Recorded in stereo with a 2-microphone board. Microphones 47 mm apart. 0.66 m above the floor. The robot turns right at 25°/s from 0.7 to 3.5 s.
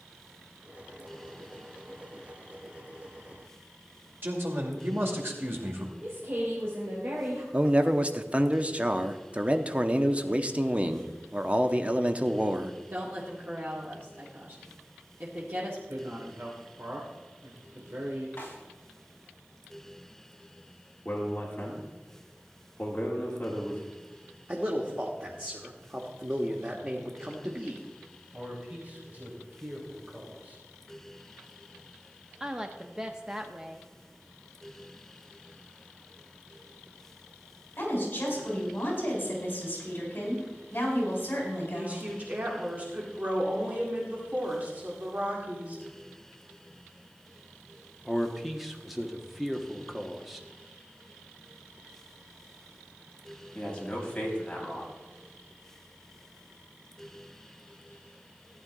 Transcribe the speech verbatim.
Gentlemen, you must excuse me for... Miss Katie was in the very... Oh, never was the thunder's jar, the red tornado's wasting wing, or all the elemental war. Don't let them corral us, I caution. If they get us... They're not enough for the very... Well, my friend, we'll go no further with you. I little thought that, sir, how familiar that name would come to be. Our peace was a fearful cause. I like the best that way. That is just what he wanted, said Missus Peterkin. Now he will certainly go. These huge antlers could grow only amid the forests of the Rockies. Our peace was at a fearful cost. He has no faith in that rock.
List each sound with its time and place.
4.2 s a man speaking: 50° right (ahead or behind), 2.5 m
6.0 s a woman speaking: 55° right (ahead or behind), 3 m
7.5 s a man speaking: 25° right (ahead or behind), 0.8 m
12.9 s a woman speaking: 50° right (ahead or behind), 1.9 m
15.9 s a man speaking: 55° right (ahead or behind), 2.5 m
18.4 s a snare drum: 40° left (ahead or behind), 6.5 m
21.1 s a man speaking: 30° left (ahead or behind), 2 m
24.5 s a man speaking: 30° right (ahead or behind), 1.2 m
28.3 s a man speaking: 35° right (ahead or behind), 4 m
32.4 s a woman speaking: 15° right (ahead or behind), 0.7 m
37.8 s a woman speaking: 45° left (ahead or behind), 4.5 m
41.7 s a woman speaking: 30° right (ahead or behind), 2.0 m
48.0 s a man speaking: centre (ahead or behind), 1.3 m
53.5 s a man speaking: 25° left (ahead or behind), 4.5 m